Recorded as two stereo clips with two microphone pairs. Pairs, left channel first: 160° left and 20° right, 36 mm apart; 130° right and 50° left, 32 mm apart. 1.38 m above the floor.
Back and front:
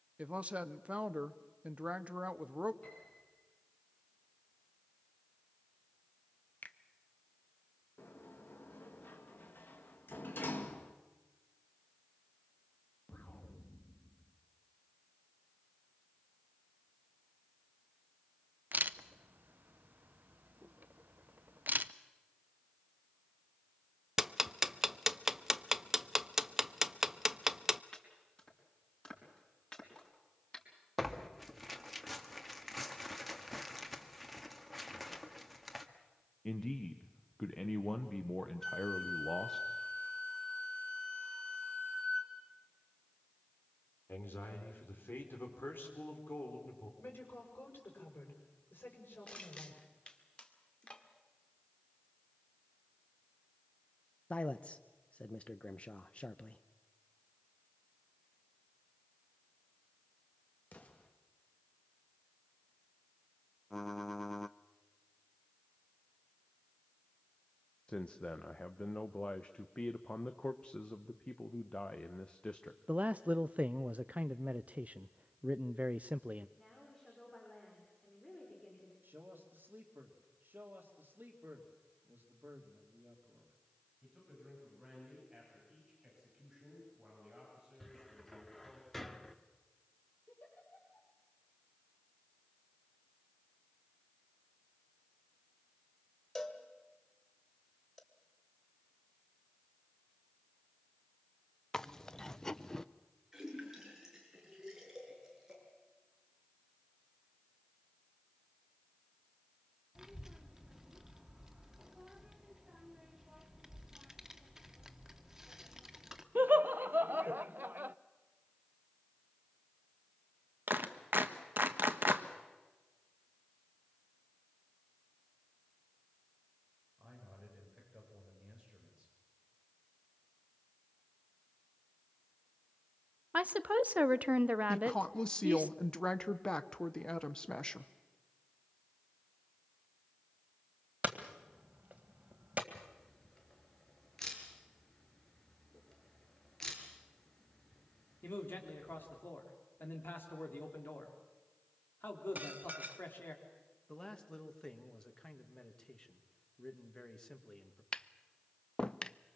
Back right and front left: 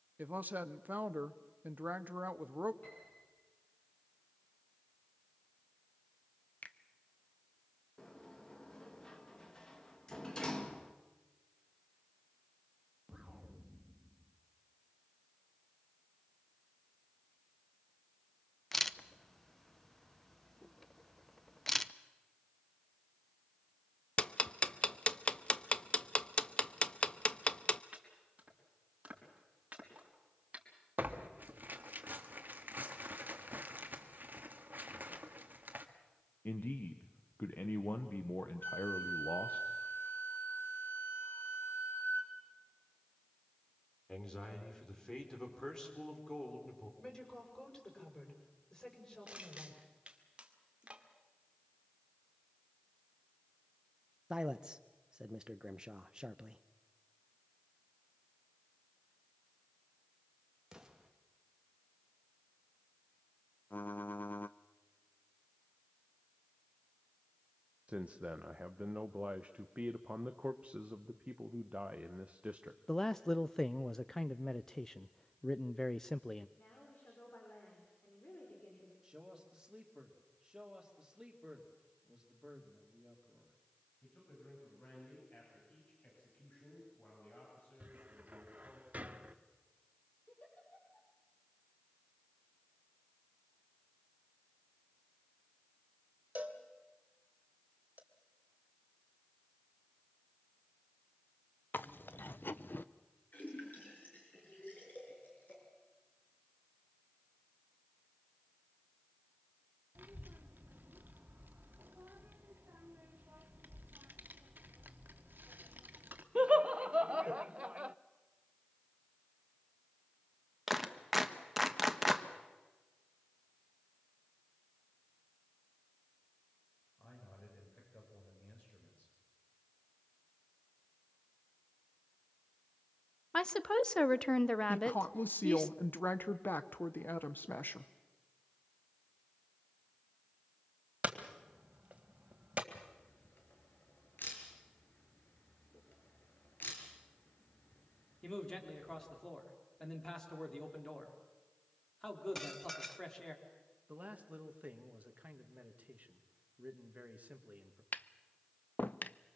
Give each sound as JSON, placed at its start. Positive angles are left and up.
{"t": 0.2, "sound": "a woman speaking", "azimuth_deg": 25, "distance_m": 1.0}
{"t": 2.8, "sound": "a piano", "azimuth_deg": -155, "distance_m": 10.0}
{"t": 6.6, "sound": "a finger snap", "azimuth_deg": -170, "distance_m": 0.9}
{"t": 8.0, "sound": "a sliding door", "azimuth_deg": 165, "distance_m": 1.7}
{"t": 13.1, "sound": "an explosion", "azimuth_deg": 120, "distance_m": 1.8}
{"t": 18.7, "sound": "a camera shutter", "azimuth_deg": -50, "distance_m": 0.7}
{"t": 24.2, "sound": "ticking", "azimuth_deg": -90, "distance_m": 0.6}
{"t": 27.9, "sound": "chopping", "azimuth_deg": 100, "distance_m": 4.5}
{"t": 31.0, "sound": "tearing paper", "azimuth_deg": 70, "distance_m": 1.7}
{"t": 36.5, "sound": "a man speaking", "azimuth_deg": -120, "distance_m": 1.2}
{"t": 38.6, "sound": "a flute", "azimuth_deg": -125, "distance_m": 3.5}
{"t": 44.1, "sound": "a man speaking", "azimuth_deg": 160, "distance_m": 4.5}
{"t": 47.0, "sound": "a woman speaking", "azimuth_deg": 160, "distance_m": 7.0}
{"t": 49.3, "sound": "crushing", "azimuth_deg": 105, "distance_m": 2.0}
{"t": 54.3, "sound": "a man speaking", "azimuth_deg": 110, "distance_m": 0.6}
{"t": 60.7, "sound": "an explosion", "azimuth_deg": 120, "distance_m": 2.5}
{"t": 63.7, "sound": "typing on a keyboard", "azimuth_deg": -115, "distance_m": 0.6}
{"t": 67.9, "sound": "a man speaking", "azimuth_deg": 100, "distance_m": 0.8}
{"t": 72.9, "sound": "a man speaking", "azimuth_deg": -55, "distance_m": 0.5}
{"t": 76.6, "sound": "a woman speaking", "azimuth_deg": -120, "distance_m": 5.5}
{"t": 79.0, "sound": "a man speaking", "azimuth_deg": -30, "distance_m": 2.5}
{"t": 84.0, "sound": "a man speaking", "azimuth_deg": -90, "distance_m": 9.0}
{"t": 87.8, "sound": "a cupboard door", "azimuth_deg": 75, "distance_m": 1.3}
{"t": 90.3, "sound": "a giggle", "azimuth_deg": -175, "distance_m": 6.5}
{"t": 96.3, "sound": "a cowbell", "azimuth_deg": 85, "distance_m": 2.5}
{"t": 101.7, "sound": "chewing", "azimuth_deg": -120, "distance_m": 0.7}
{"t": 103.3, "sound": "a splash", "azimuth_deg": -100, "distance_m": 6.0}
{"t": 110.0, "sound": "a child speaking", "azimuth_deg": 55, "distance_m": 1.8}
{"t": 116.3, "sound": "laughter", "azimuth_deg": -5, "distance_m": 0.8}
{"t": 120.7, "sound": "a clap", "azimuth_deg": -35, "distance_m": 1.3}
{"t": 127.0, "sound": "a man speaking", "azimuth_deg": -90, "distance_m": 6.0}
{"t": 133.3, "sound": "a woman speaking", "azimuth_deg": -65, "distance_m": 0.7}
{"t": 134.7, "sound": "a woman speaking", "azimuth_deg": -130, "distance_m": 1.1}
{"t": 141.0, "sound": "hammering", "azimuth_deg": 10, "distance_m": 1.9}
{"t": 142.8, "sound": "a camera shutter", "azimuth_deg": -130, "distance_m": 4.0}
{"t": 148.2, "sound": "a man speaking", "azimuth_deg": 155, "distance_m": 3.5}
{"t": 152.3, "sound": "dishes clattering", "azimuth_deg": -50, "distance_m": 1.4}
{"t": 153.9, "sound": "a man speaking", "azimuth_deg": 90, "distance_m": 2.0}
{"t": 157.9, "sound": "tapping", "azimuth_deg": -140, "distance_m": 0.6}